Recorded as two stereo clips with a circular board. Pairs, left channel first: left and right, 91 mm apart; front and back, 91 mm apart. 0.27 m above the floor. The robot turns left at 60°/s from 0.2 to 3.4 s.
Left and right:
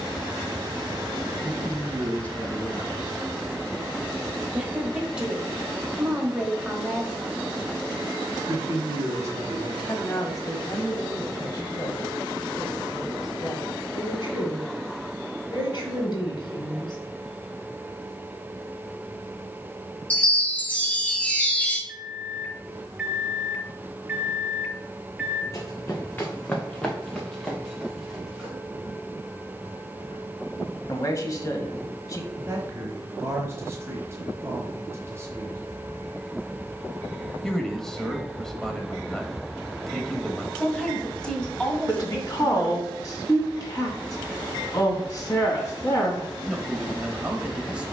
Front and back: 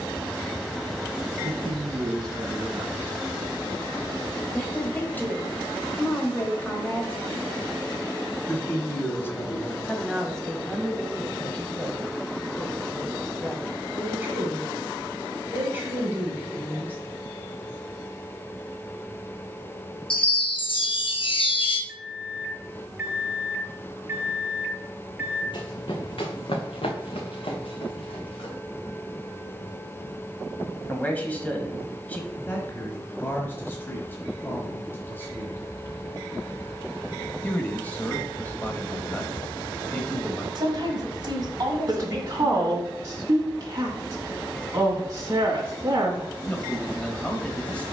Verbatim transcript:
It's a victory. Come on, brave comrades. Come now, very true. Very true indeed, James. From where she stood, she... That curve bars the streets we follow to see it. Here it is, sir, the spot in my gut. Taking the bus. Sometimes it seems almost but to be called sweet cat. Oh, Sarah, Sarah. No, no, no, it is.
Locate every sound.
1.4 s a man speaking: 150° right, 2.0 m; by 3.2 s 105° left, 2.0 m
4.5 s a woman speaking: 25° right, 1.3 m
8.5 s a man speaking: 50° right, 1.3 m
9.8 s a woman speaking: 75° left, 1.5 m
13.9 s a woman speaking: 115° left, 2.5 m
20.1 s a chime: 15° left, 1.6 m
21.9 s a microwave: 145° right, 0.9 m
25.5 s running footsteps: 35° left, 1.3 m; by 28.5 s 5° right, 2.5 m
30.9 s a man speaking: 65° left, 1.2 m
32.3 s a man speaking: 50° right, 1.2 m
37.4 s a man speaking: 15° left, 1.0 m
40.5 s a woman speaking: 165° left, 1.6 m
41.9 s a woman speaking: 130° left, 1.6 m
46.4 s a man speaking: 40° right, 1.2 m